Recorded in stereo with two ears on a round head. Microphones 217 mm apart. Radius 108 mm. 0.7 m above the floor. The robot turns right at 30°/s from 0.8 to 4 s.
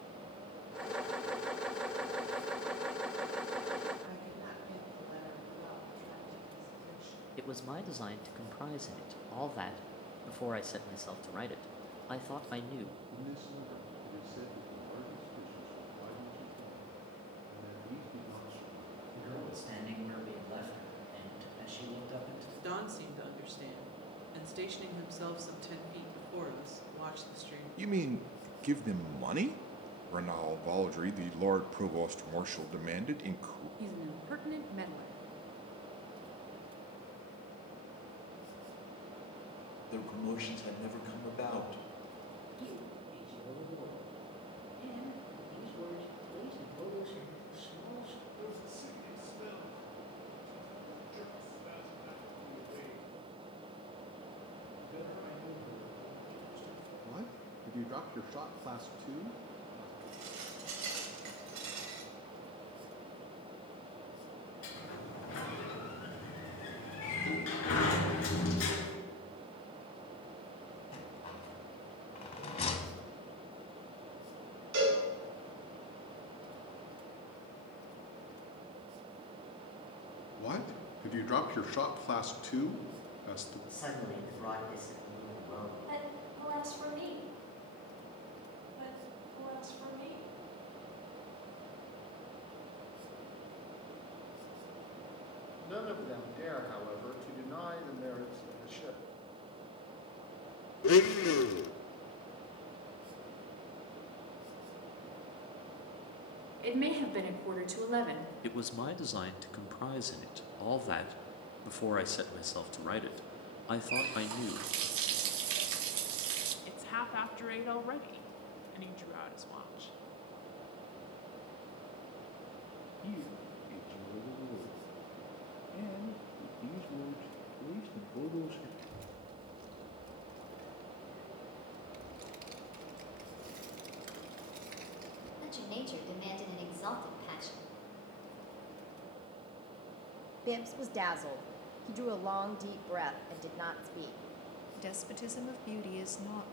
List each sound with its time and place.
4.0 s a woman speaking: 60° right (ahead or behind), 4 m
7.4 s a man speaking: 5° left (ahead or behind), 0.5 m
13.1 s a man speaking: 55° right (ahead or behind), 1.5 m
19.1 s a man speaking: 35° right (ahead or behind), 5 m
22.6 s a woman speaking: 45° right (ahead or behind), 1.6 m
27.8 s a man speaking: 30° right (ahead or behind), 0.5 m
33.8 s a woman speaking: 45° right (ahead or behind), 1.0 m
39.9 s a man speaking: 55° left (ahead or behind), 2.5 m
42.6 s a man speaking: 5° right (ahead or behind), 6 m
48.4 s a man speaking: 30° right (ahead or behind), 3.5 m
54.8 s a man speaking: 40° right (ahead or behind), 5 m
57.0 s a man speaking: 20° right (ahead or behind), 0.7 m
60.0 s dishes clattering: 80° right, 2.5 m
64.6 s a sliding door: 60° left (ahead or behind), 3.5 m
70.9 s a rattle: 25° left (ahead or behind), 1.2 m
74.7 s a cowbell: 55° right (ahead or behind), 6.5 m
80.4 s a man speaking: 50° left (ahead or behind), 1.4 m
83.7 s a man speaking: 5° left (ahead or behind), 6 m
85.9 s a woman speaking: 85° right, 6 m
88.8 s a woman speaking: 80° right, 6 m
95.6 s a man speaking: 5° left (ahead or behind), 3.5 m
100.8 s a blender: 55° left (ahead or behind), 0.5 m
106.6 s a woman speaking: 45° right (ahead or behind), 1.6 m
108.4 s a man speaking: 50° left (ahead or behind), 0.9 m
113.9 s a running tap: 60° right (ahead or behind), 0.7 m
116.7 s a woman speaking: 50° left (ahead or behind), 0.6 m
123.0 s a man speaking: 30° left (ahead or behind), 0.9 m
128.8 s a child speaking: 35° right (ahead or behind), 1.2 m
135.4 s a woman speaking: 20° left (ahead or behind), 2.5 m
140.5 s a woman speaking: 15° right (ahead or behind), 0.6 m
144.8 s a woman speaking: 30° left (ahead or behind), 0.6 m